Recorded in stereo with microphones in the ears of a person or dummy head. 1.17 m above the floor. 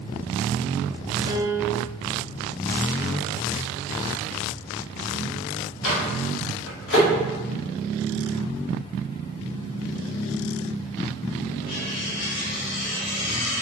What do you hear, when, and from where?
1.3 s a piano: 20° right (ahead or behind), 0.6 m
5.8 s a microwave: 70° left (ahead or behind), 2.5 m
11.7 s cutlery clinking: 65° left (ahead or behind), 2.5 m